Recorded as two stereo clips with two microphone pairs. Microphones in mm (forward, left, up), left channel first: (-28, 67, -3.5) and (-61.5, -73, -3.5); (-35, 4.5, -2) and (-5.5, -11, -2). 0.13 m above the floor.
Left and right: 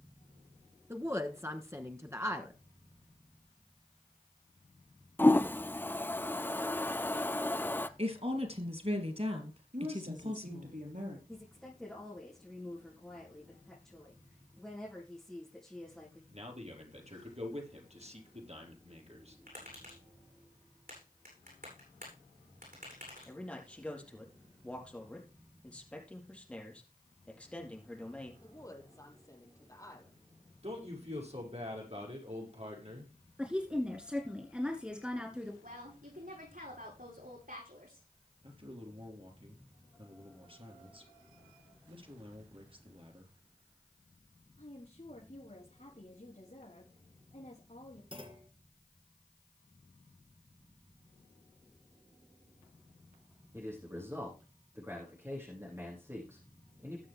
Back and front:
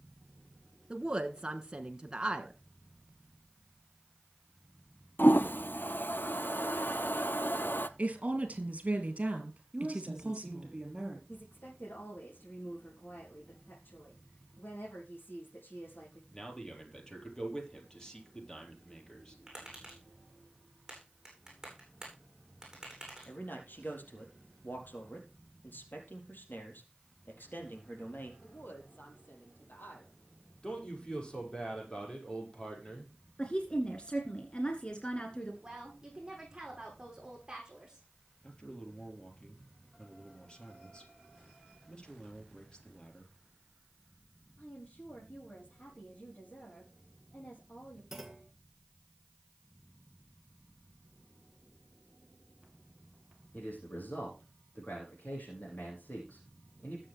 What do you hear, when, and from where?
0.9 s a woman speaking: 65° right, 1.1 m
5.2 s a toilet flushing: 155° left, 0.7 m
8.0 s a woman speaking: 70° right, 3 m
9.7 s a woman speaking: 95° right, 3 m
11.3 s a woman speaking: 165° left, 5 m
16.3 s a man speaking: 140° right, 4 m
19.5 s tapping: 100° right, 8.5 m
23.3 s a man speaking: 160° left, 4 m
28.4 s a woman speaking: 140° left, 4.5 m
30.6 s a man speaking: 145° right, 6 m
33.4 s a woman speaking: straight behind, 1.8 m
35.6 s a woman speaking: 100° right, 7 m
38.4 s a man speaking: 150° right, 3.5 m
44.6 s a woman speaking: 120° left, 6 m
48.1 s a clunk: 110° right, 2 m
53.5 s a man speaking: 175° right, 5 m